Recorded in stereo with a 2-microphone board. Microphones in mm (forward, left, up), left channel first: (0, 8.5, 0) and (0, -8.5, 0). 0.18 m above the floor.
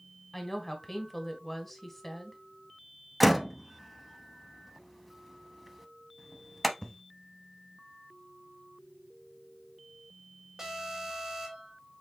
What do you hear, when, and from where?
0.3 s a woman speaking: 15° left (ahead or behind), 1.2 m
3.2 s a door slam: centre (ahead or behind), 0.7 m
6.8 s an explosion: 40° left (ahead or behind), 0.7 m
10.6 s an alarm: 40° right (ahead or behind), 3 m